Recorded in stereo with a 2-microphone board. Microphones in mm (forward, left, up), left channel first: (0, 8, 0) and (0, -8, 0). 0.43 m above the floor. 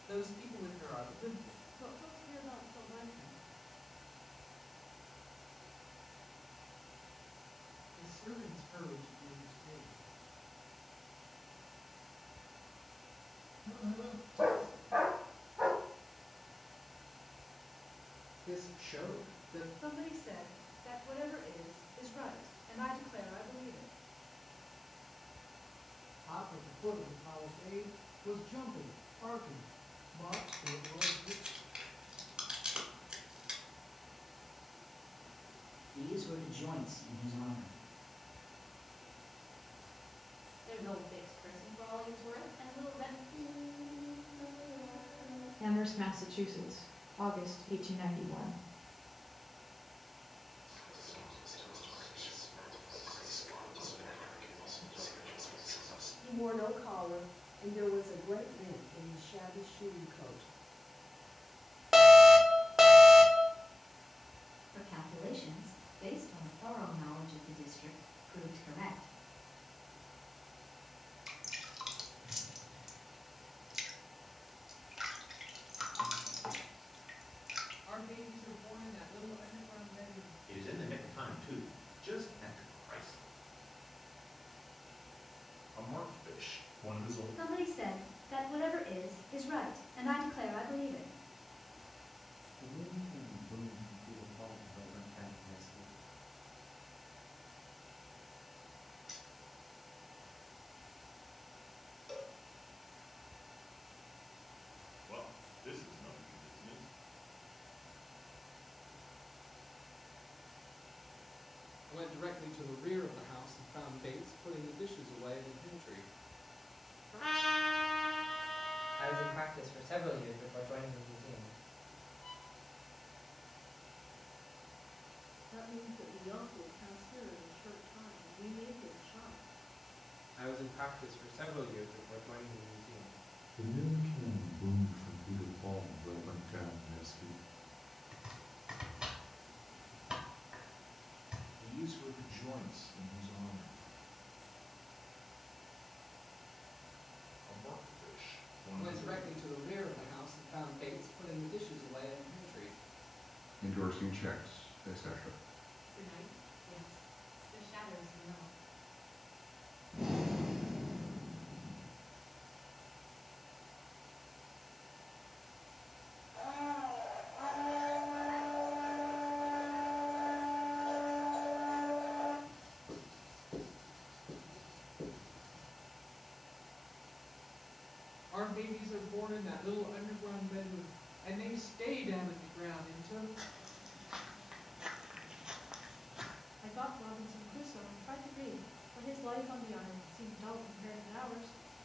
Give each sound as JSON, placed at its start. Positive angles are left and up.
{"t": 0.1, "sound": "a man speaking", "side_deg": 0, "distance_m": 1.3}
{"t": 1.8, "sound": "a woman speaking", "side_deg": 30, "distance_m": 0.9}
{"t": 8.0, "sound": "a woman speaking", "side_deg": 55, "distance_m": 2.0}
{"t": 13.7, "sound": "a dog barking", "side_deg": -75, "distance_m": 1.1}
{"t": 18.5, "sound": "a woman speaking", "side_deg": -5, "distance_m": 1.2}
{"t": 19.8, "sound": "a woman speaking", "side_deg": 20, "distance_m": 1.1}
{"t": 26.3, "sound": "a man speaking", "side_deg": 35, "distance_m": 1.4}
{"t": 30.3, "sound": "a crack", "side_deg": -55, "distance_m": 1.3}
{"t": 35.9, "sound": "a man speaking", "side_deg": 40, "distance_m": 3.0}
{"t": 40.7, "sound": "a woman speaking", "side_deg": 25, "distance_m": 1.3}
{"t": 43.3, "sound": "singing", "side_deg": 40, "distance_m": 1.4}
{"t": 45.6, "sound": "a woman speaking", "side_deg": -40, "distance_m": 1.0}
{"t": 50.7, "sound": "whispering", "side_deg": 20, "distance_m": 2.5}
{"t": 56.2, "sound": "a woman speaking", "side_deg": 10, "distance_m": 1.9}
{"t": 61.9, "sound": "an alarm", "side_deg": -25, "distance_m": 0.7}
{"t": 64.7, "sound": "a woman speaking", "side_deg": -5, "distance_m": 1.6}
{"t": 71.3, "sound": "dripping", "side_deg": -20, "distance_m": 0.7}
{"t": 77.8, "sound": "a woman speaking", "side_deg": 55, "distance_m": 2.0}
{"t": 80.5, "sound": "a man speaking", "side_deg": 0, "distance_m": 1.7}
{"t": 85.7, "sound": "a man speaking", "side_deg": 5, "distance_m": 2.5}
{"t": 87.4, "sound": "a woman speaking", "side_deg": 15, "distance_m": 1.2}
{"t": 92.6, "sound": "a man speaking", "side_deg": 30, "distance_m": 2.5}
{"t": 99.1, "sound": "keys jangling", "side_deg": -5, "distance_m": 1.7}
{"t": 102.1, "sound": "a cowbell", "side_deg": 20, "distance_m": 0.7}
{"t": 105.1, "sound": "a man speaking", "side_deg": 25, "distance_m": 1.1}
{"t": 111.9, "sound": "a man speaking", "side_deg": 30, "distance_m": 1.1}
{"t": 117.1, "sound": "a trumpet", "side_deg": 15, "distance_m": 0.7}
{"t": 119.0, "sound": "a man speaking", "side_deg": 55, "distance_m": 2.5}
{"t": 122.2, "sound": "a violin", "side_deg": 45, "distance_m": 3.0}
{"t": 125.5, "sound": "a woman speaking", "side_deg": -25, "distance_m": 0.9}
{"t": 130.4, "sound": "a man speaking", "side_deg": 40, "distance_m": 2.0}
{"t": 133.6, "sound": "a man speaking", "side_deg": 5, "distance_m": 1.3}
{"t": 138.1, "sound": "chopping", "side_deg": -50, "distance_m": 1.6}
{"t": 141.6, "sound": "a man speaking", "side_deg": 20, "distance_m": 3.0}
{"t": 147.4, "sound": "a man speaking", "side_deg": 50, "distance_m": 1.7}
{"t": 148.8, "sound": "a man speaking", "side_deg": 50, "distance_m": 2.5}
{"t": 153.6, "sound": "a man speaking", "side_deg": 45, "distance_m": 2.0}
{"t": 156.0, "sound": "a woman speaking", "side_deg": -10, "distance_m": 1.7}
{"t": 159.9, "sound": "breathing", "side_deg": -25, "distance_m": 1.5}
{"t": 166.3, "sound": "a blender", "side_deg": 75, "distance_m": 1.6}
{"t": 172.5, "sound": "writing", "side_deg": 20, "distance_m": 2.5}
{"t": 178.3, "sound": "a woman speaking", "side_deg": 20, "distance_m": 1.2}
{"t": 183.4, "sound": "footsteps", "side_deg": -25, "distance_m": 1.3}
{"t": 186.6, "sound": "a woman speaking", "side_deg": -30, "distance_m": 0.9}